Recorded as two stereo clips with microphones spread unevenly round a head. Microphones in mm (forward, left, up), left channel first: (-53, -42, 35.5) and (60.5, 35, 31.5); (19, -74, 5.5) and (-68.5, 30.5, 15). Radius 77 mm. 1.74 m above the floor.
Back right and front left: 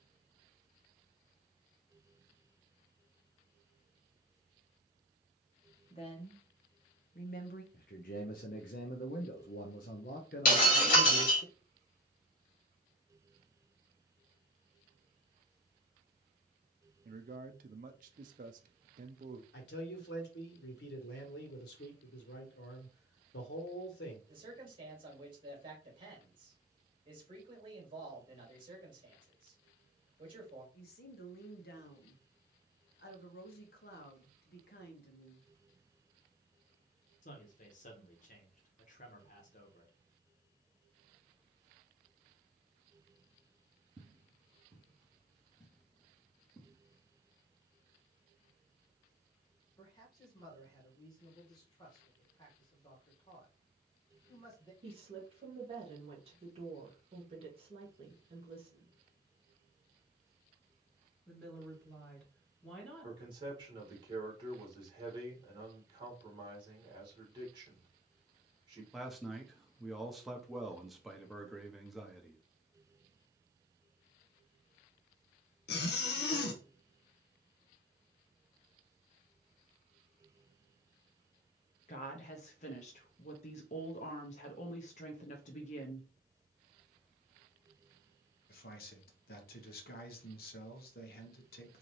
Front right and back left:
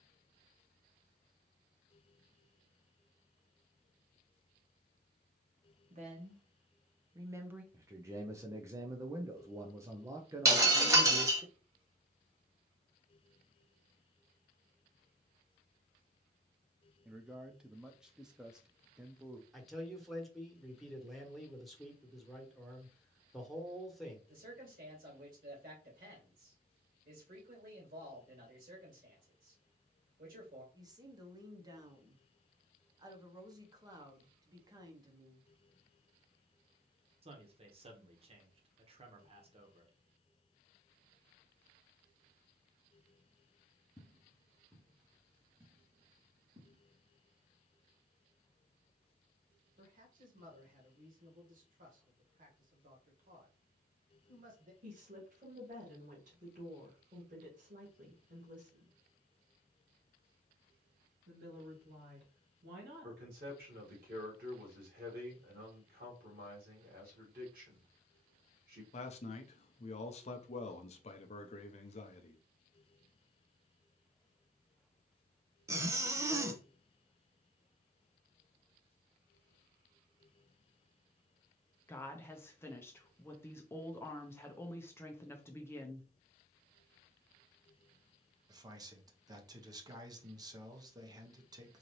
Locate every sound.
5.9 s a woman speaking: 165° left, 1.3 m; by 7.6 s 155° right, 0.7 m
7.7 s a man speaking: 165° right, 0.6 m
10.4 s breaking glass: 170° right, 1.5 m
17.1 s a man speaking: 50° left, 0.5 m
19.5 s a man speaking: 140° right, 1.5 m
24.3 s a man speaking: 90° left, 2.5 m
30.7 s a woman speaking: 170° right, 1.1 m
37.2 s a man speaking: 175° left, 1.3 m
44.0 s footsteps: 15° left, 1.8 m; by 46.8 s 150° left, 2 m
49.8 s a man speaking: 150° left, 1.7 m
54.8 s a woman speaking: 85° left, 2.0 m
61.3 s a woman speaking: 135° left, 2.5 m
63.0 s a man speaking: 95° left, 2 m
68.9 s a man speaking: 55° right, 0.7 m
75.7 s a zipper: 160° right, 0.7 m
81.9 s a woman speaking: 120° right, 0.7 m
88.5 s a man speaking: 170° right, 1.0 m